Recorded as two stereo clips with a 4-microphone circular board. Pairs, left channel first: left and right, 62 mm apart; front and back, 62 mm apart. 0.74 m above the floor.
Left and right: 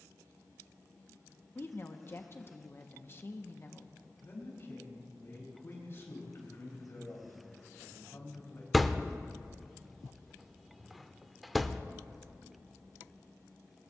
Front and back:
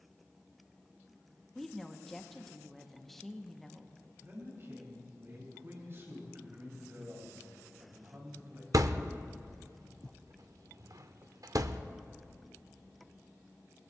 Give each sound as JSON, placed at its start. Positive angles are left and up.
{"t": 1.6, "sound": "a woman speaking", "azimuth_deg": 85, "distance_m": 1.1}
{"t": 4.2, "sound": "a man speaking", "azimuth_deg": 135, "distance_m": 4.0}
{"t": 8.7, "sound": "a thud", "azimuth_deg": 180, "distance_m": 0.6}